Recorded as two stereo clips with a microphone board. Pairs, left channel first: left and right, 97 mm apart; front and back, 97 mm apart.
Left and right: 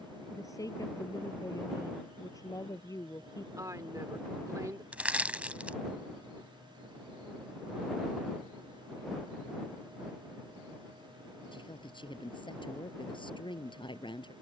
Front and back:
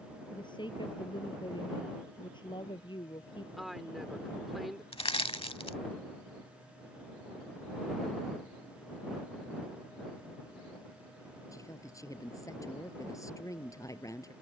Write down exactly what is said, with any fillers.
For the sake of the little Bernard, which love of you will keep... I never complained. She felt that she had been set to work with a string tied round her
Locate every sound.
0.3 s a woman speaking: 35° left
3.6 s a woman speaking: 90° right
4.9 s crushing: 15° right
11.5 s a woman speaking: 55° left